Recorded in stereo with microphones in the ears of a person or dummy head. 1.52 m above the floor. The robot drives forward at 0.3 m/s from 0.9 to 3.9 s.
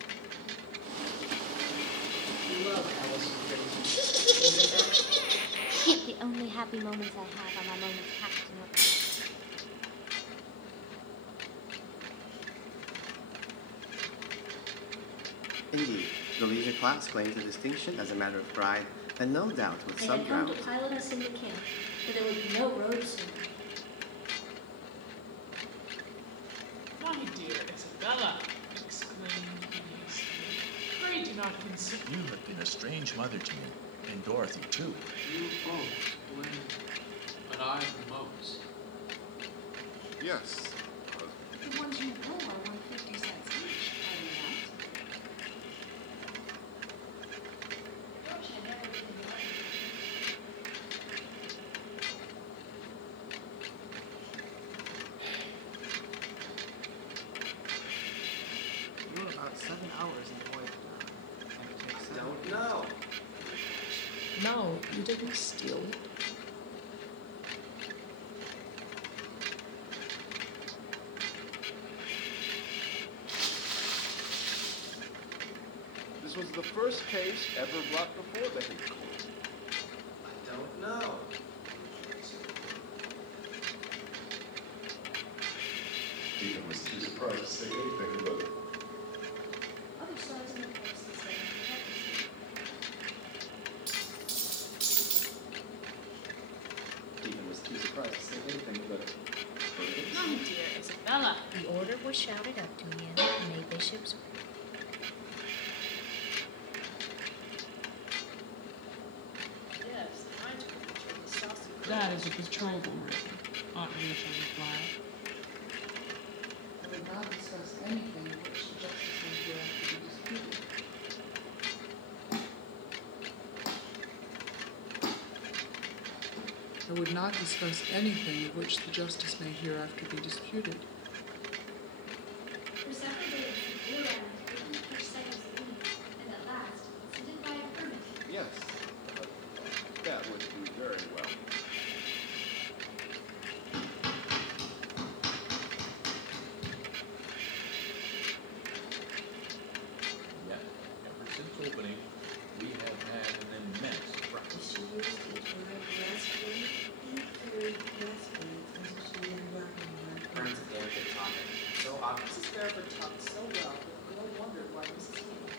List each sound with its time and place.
2.5 s a man speaking: 65° left (ahead or behind), 6 m; by 4.8 s 60° left (ahead or behind), 6 m
3.8 s laughter: 45° left (ahead or behind), 0.9 m
6.1 s a woman speaking: 5° right (ahead or behind), 0.6 m
8.8 s breaking glass: 50° left (ahead or behind), 1.9 m
15.7 s a man speaking: 70° left (ahead or behind), 0.9 m
20.0 s a woman speaking: 60° left (ahead or behind), 3 m
27.0 s a woman speaking: 35° right (ahead or behind), 2 m
32.1 s a man speaking: 80° right, 0.7 m
35.2 s a woman speaking: 75° left (ahead or behind), 2.5 m
40.2 s a man speaking: 65° left (ahead or behind), 0.5 m
41.5 s a woman speaking: 60° left (ahead or behind), 2.5 m
48.2 s a woman speaking: 75° left (ahead or behind), 9.5 m
55.2 s whispering: 30° left (ahead or behind), 2.5 m
59.1 s a man speaking: 60° right (ahead or behind), 0.8 m
61.9 s a man speaking: 65° left (ahead or behind), 3 m
64.4 s a woman speaking: 65° left (ahead or behind), 1.1 m
73.3 s crumpling: 5° right (ahead or behind), 3 m
76.2 s a man speaking: 20° left (ahead or behind), 0.8 m
80.2 s a man speaking: 75° left (ahead or behind), 5 m
86.4 s a man speaking: 10° left (ahead or behind), 5 m
87.7 s a clink: 10° right (ahead or behind), 3 m
90.0 s a woman speaking: 10° left (ahead or behind), 3 m
93.9 s a dropped coin: 5° left (ahead or behind), 4.5 m
97.2 s a man speaking: 20° left (ahead or behind), 2.0 m
100.1 s a woman speaking: 70° left (ahead or behind), 1.2 m
101.5 s a woman speaking: 50° left (ahead or behind), 0.8 m
103.2 s a violin: 65° left (ahead or behind), 3.5 m
109.7 s a woman speaking: 80° left, 2.5 m
111.8 s a woman speaking: 30° left (ahead or behind), 0.8 m
116.8 s a woman speaking: 20° left (ahead or behind), 3 m
122.3 s a thud: 50° left (ahead or behind), 4.5 m
126.9 s a woman speaking: 60° left (ahead or behind), 1.1 m
132.8 s a woman speaking: 75° left (ahead or behind), 7 m
138.3 s a man speaking: 30° left (ahead or behind), 0.7 m
143.7 s hammering: 80° left, 8 m
150.3 s a man speaking: 55° right (ahead or behind), 1.1 m
154.5 s a woman speaking: 60° left (ahead or behind), 7.5 m
160.3 s a man speaking: 10° left (ahead or behind), 4.5 m
162.2 s a woman speaking: 75° left (ahead or behind), 4 m